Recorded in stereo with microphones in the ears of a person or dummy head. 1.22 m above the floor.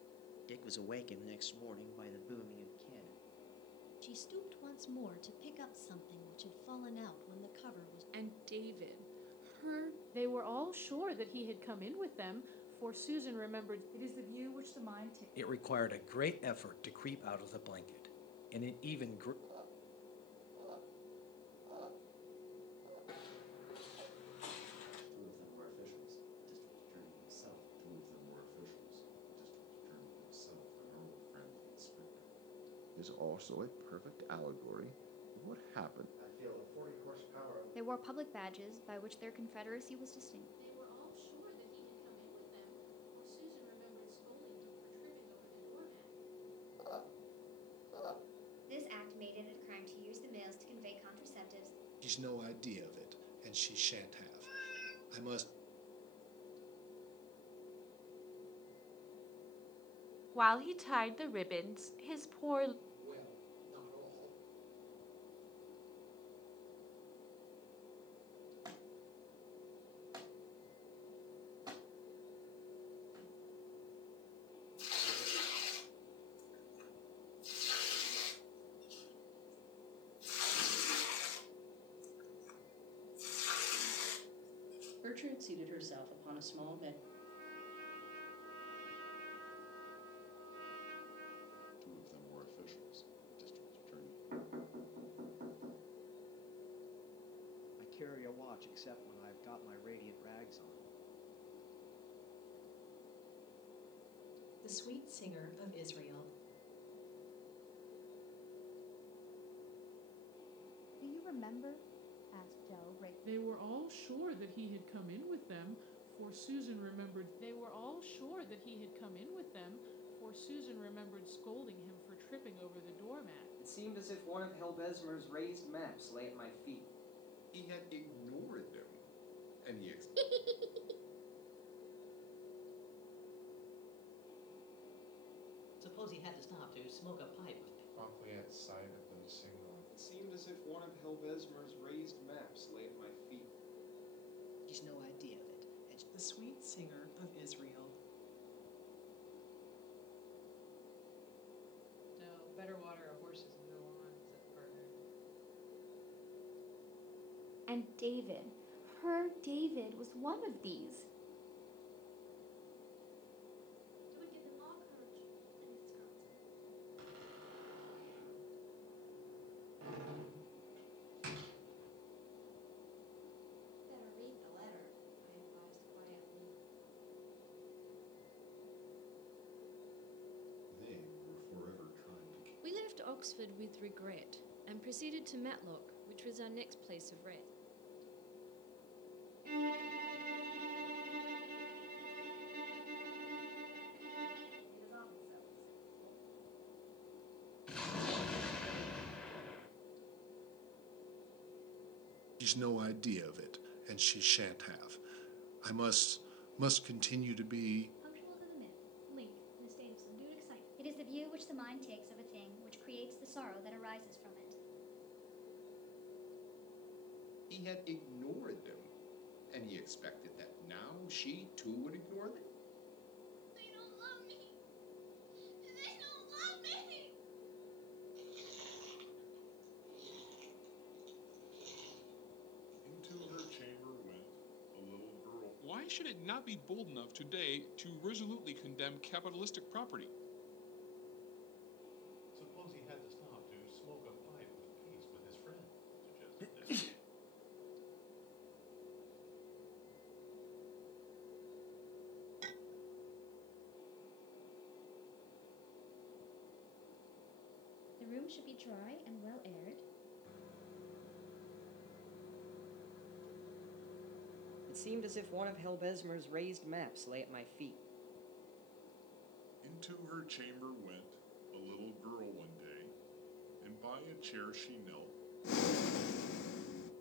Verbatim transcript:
Dick was awakened next morning by the booming of cannon. She stooped once more to pick up something which had fallen out when the cover was... And David heard... They were all sure that he had come in with them, for Susan remembered... It is the view which the mind takes. It required a great effort to creep out of the blanket, and it even grew... Two of them were officials. The district attorney himself. Two of them were officials. The district attorney himself, and her old friend, the inspector. Is also a perfect allegory of what happened. I feel the forty horsepower. They wore public badges by which their confederacy was distinct. They were all sure that he had come in with them, for Susan remembered scolding him for tripping over the doormat. This act made it a crime to use the mails to convey contraceptives. She's no idea of it, and she shan't have. I must... While he tied the ribbons, his poor... Well, not all. Gertrude seated herself upon a small bed. Two of them were officials, the district attorney. I carry a watch except when I've got my radiant rags on. The sweet singer of Israel. Do you remember? Asked Joe. Right. They were all sure that he had come in with them, for Susan remembered. They were all sure that he had come in with them, for Susan remembered scolding him for tripping over the doormat. It seemed as if one of Helbesmer's raised maps lay at my feet. He had ignored them, and he ex- Suppose he had to stop to smoke a pipe. Promptly at sight of those signals. It seemed as if one of Helbesmer's raised maps lay at my feet. He's no idea of it. It's the sweet singer of Israel. No, better water our horses and go on, said the partner. And David, her David, was one of these. We left Oxford with regret and proceeded to Matlock, which was our next place of rest. She's no idea of it, and she shan't have. I must must continue to be punctual to the minute, bleak, in a state of subdued excitement. It is the view which the mind takes of a thing which creates the sorrow that arises from it. He had ignored them, and he expected that now she too would ignore them. They don't love me. They don't love me. Into her chamber went a little girl. Why should it not be bold enough today to resolutely condemn capitalistic property? Suppose he had to stop to smoke a pipe of peace with his friend, suggested Dick. The room should be dry and well aired. It seemed as if one of Helbesmer's raised maps lay at my feet. Into her chamber went a little girl one day, and by a chair she knelt.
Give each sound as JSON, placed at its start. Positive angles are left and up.
{"t": 0.5, "sound": "a man speaking", "side_deg": 60, "distance_m": 0.6}
{"t": 4.0, "sound": "a woman speaking", "side_deg": 50, "distance_m": 0.9}
{"t": 8.1, "sound": "a woman speaking", "side_deg": -55, "distance_m": 0.9}
{"t": 10.1, "sound": "a woman speaking", "side_deg": -5, "distance_m": 0.7}
{"t": 13.9, "sound": "a woman speaking", "side_deg": -10, "distance_m": 1.8}
{"t": 15.4, "sound": "a man speaking", "side_deg": 50, "distance_m": 0.9}
{"t": 19.4, "sound": "a squeak", "side_deg": -30, "distance_m": 1.7}
{"t": 23.1, "sound": "footsteps", "side_deg": 30, "distance_m": 3.0}
{"t": 25.1, "sound": "a man speaking", "side_deg": -65, "distance_m": 7.0}
{"t": 27.8, "sound": "a man speaking", "side_deg": -80, "distance_m": 6.5}
{"t": 33.0, "sound": "a man speaking", "side_deg": -65, "distance_m": 0.6}
{"t": 36.2, "sound": "a man speaking", "side_deg": -65, "distance_m": 5.0}
{"t": 37.8, "sound": "a woman speaking", "side_deg": 0, "distance_m": 0.6}
{"t": 40.6, "sound": "a woman speaking", "side_deg": -85, "distance_m": 4.5}
{"t": 46.8, "sound": "a squeak", "side_deg": 20, "distance_m": 1.8}
{"t": 48.7, "sound": "a woman speaking", "side_deg": -50, "distance_m": 3.0}
{"t": 52.0, "sound": "a man speaking", "side_deg": -40, "distance_m": 1.0}
{"t": 54.4, "sound": "a cat meowing", "side_deg": 0, "distance_m": 1.5}
{"t": 60.4, "sound": "a woman speaking", "side_deg": 0, "distance_m": 0.6}
{"t": 62.8, "sound": "a woman speaking", "side_deg": -45, "distance_m": 6.5}
{"t": 68.7, "sound": "a thud", "side_deg": -20, "distance_m": 3.0}
{"t": 74.8, "sound": "tearing paper", "side_deg": 35, "distance_m": 4.5}
{"t": 80.2, "sound": "tearing paper", "side_deg": 70, "distance_m": 3.5}
{"t": 85.0, "sound": "a woman speaking", "side_deg": -40, "distance_m": 3.0}
{"t": 87.0, "sound": "a trumpet", "side_deg": -70, "distance_m": 7.5}
{"t": 91.8, "sound": "a man speaking", "side_deg": 35, "distance_m": 2.0}
{"t": 94.3, "sound": "knocking", "side_deg": -50, "distance_m": 7.0}
{"t": 97.8, "sound": "a man speaking", "side_deg": 25, "distance_m": 1.3}
{"t": 104.6, "sound": "a woman speaking", "side_deg": 55, "distance_m": 3.5}
{"t": 111.0, "sound": "a woman speaking", "side_deg": 25, "distance_m": 0.6}
{"t": 113.2, "sound": "a woman speaking", "side_deg": -65, "distance_m": 0.8}
{"t": 117.4, "sound": "a woman speaking", "side_deg": 10, "distance_m": 1.1}
{"t": 123.6, "sound": "a man speaking", "side_deg": 15, "distance_m": 3.0}
{"t": 127.5, "sound": "a man speaking", "side_deg": 70, "distance_m": 2.5}
{"t": 130.2, "sound": "a giggle", "side_deg": -50, "distance_m": 0.9}
{"t": 135.8, "sound": "a man speaking", "side_deg": 40, "distance_m": 4.0}
{"t": 138.0, "sound": "a man speaking", "side_deg": -40, "distance_m": 6.0}
{"t": 139.9, "sound": "a man speaking", "side_deg": 30, "distance_m": 4.0}
{"t": 144.7, "sound": "a man speaking", "side_deg": 45, "distance_m": 1.9}
{"t": 146.1, "sound": "a woman speaking", "side_deg": 70, "distance_m": 2.0}
{"t": 152.2, "sound": "a woman speaking", "side_deg": 0, "distance_m": 4.5}
{"t": 157.7, "sound": "a woman speaking", "side_deg": -10, "distance_m": 1.0}
{"t": 164.1, "sound": "a woman speaking", "side_deg": -80, "distance_m": 4.0}
{"t": 167.0, "sound": "a door slam", "side_deg": -80, "distance_m": 6.0}
{"t": 173.9, "sound": "a woman speaking", "side_deg": -55, "distance_m": 7.0}
{"t": 180.7, "sound": "a man speaking", "side_deg": -85, "distance_m": 6.0}
{"t": 182.6, "sound": "a woman speaking", "side_deg": -45, "distance_m": 0.8}
{"t": 189.4, "sound": "a violin", "side_deg": -45, "distance_m": 1.4}
{"t": 194.7, "sound": "a woman speaking", "side_deg": -75, "distance_m": 7.0}
{"t": 197.7, "sound": "an explosion", "side_deg": 5, "distance_m": 3.0}
{"t": 202.4, "sound": "a man speaking", "side_deg": -80, "distance_m": 0.7}
{"t": 208.0, "sound": "a woman speaking", "side_deg": -85, "distance_m": 0.9}
{"t": 210.8, "sound": "a woman speaking", "side_deg": -5, "distance_m": 2.0}
{"t": 217.5, "sound": "a man speaking", "side_deg": 60, "distance_m": 2.0}
{"t": 223.6, "sound": "crying", "side_deg": -65, "distance_m": 2.5}
{"t": 228.2, "sound": "chewing", "side_deg": -80, "distance_m": 6.5}
{"t": 232.8, "sound": "a man speaking", "side_deg": 60, "distance_m": 2.5}
{"t": 235.6, "sound": "a man speaking", "side_deg": 45, "distance_m": 0.7}
{"t": 242.3, "sound": "a man speaking", "side_deg": 5, "distance_m": 5.0}
{"t": 246.4, "sound": "a sneeze", "side_deg": 15, "distance_m": 0.7}
{"t": 252.4, "sound": "a clink", "side_deg": -45, "distance_m": 0.6}
{"t": 258.0, "sound": "a woman speaking", "side_deg": 45, "distance_m": 0.9}
{"t": 260.2, "sound": "a microwave", "side_deg": 65, "distance_m": 2.0}
{"t": 264.7, "sound": "a man speaking", "side_deg": -35, "distance_m": 0.7}
{"t": 269.6, "sound": "a man speaking", "side_deg": -85, "distance_m": 1.3}
{"t": 275.4, "sound": "breathing", "side_deg": 70, "distance_m": 1.1}